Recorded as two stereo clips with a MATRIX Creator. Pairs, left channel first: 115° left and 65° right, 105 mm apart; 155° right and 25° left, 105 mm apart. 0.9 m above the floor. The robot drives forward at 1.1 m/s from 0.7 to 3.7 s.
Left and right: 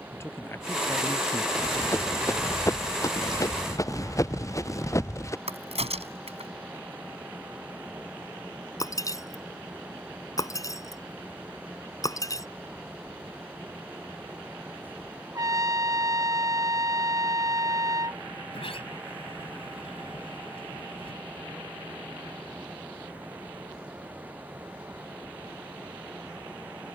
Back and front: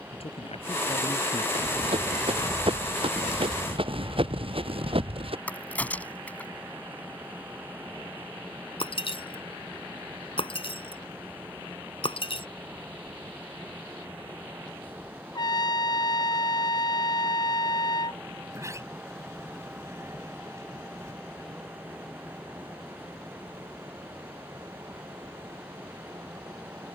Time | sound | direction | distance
0.1 | a man speaking | straight behind | ?
1.6 | running footsteps | 50° left | ?
5.5 | a crack | 80° right | ?
8.8 | breaking glass | 170° left | ?
15.3 | a trumpet | 120° right | ?
18.5 | a sliding door | 85° left | ?